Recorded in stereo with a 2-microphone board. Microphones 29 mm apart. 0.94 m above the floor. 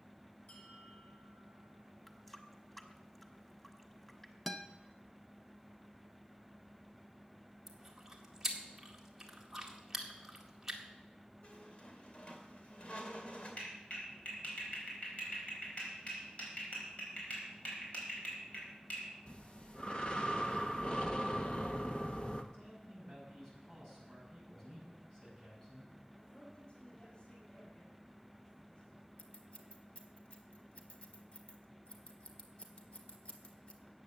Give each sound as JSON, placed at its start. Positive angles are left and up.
{"t": 0.5, "sound": "a bell", "side_deg": 50, "distance_m": 4.5}
{"t": 2.1, "sound": "a running tap", "side_deg": 10, "distance_m": 1.3}
{"t": 4.5, "sound": "a guitar", "side_deg": 0, "distance_m": 0.8}
{"t": 7.7, "sound": "chewing", "side_deg": -10, "distance_m": 2.0}
{"t": 11.4, "sound": "a squeak", "side_deg": 40, "distance_m": 2.0}
{"t": 13.6, "sound": "a clap", "side_deg": 45, "distance_m": 5.0}
{"t": 19.3, "sound": "breathing", "side_deg": 35, "distance_m": 1.2}
{"t": 22.5, "sound": "a man speaking", "side_deg": 15, "distance_m": 9.0}
{"t": 26.2, "sound": "a man speaking", "side_deg": 35, "distance_m": 6.0}
{"t": 29.2, "sound": "scissors", "side_deg": 40, "distance_m": 1.6}